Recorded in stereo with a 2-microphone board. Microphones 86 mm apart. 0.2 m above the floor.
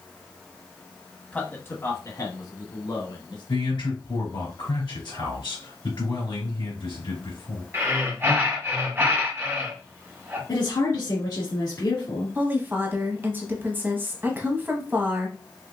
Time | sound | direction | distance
1.3 | a man speaking | 15° left (ahead or behind) | 1.1 m
3.5 | a man speaking | 65° left (ahead or behind) | 3 m
7.7 | breathing | 25° right (ahead or behind) | 1.5 m
10.5 | a woman speaking | 50° left (ahead or behind) | 1.9 m
12.3 | a woman speaking | 20° right (ahead or behind) | 1.0 m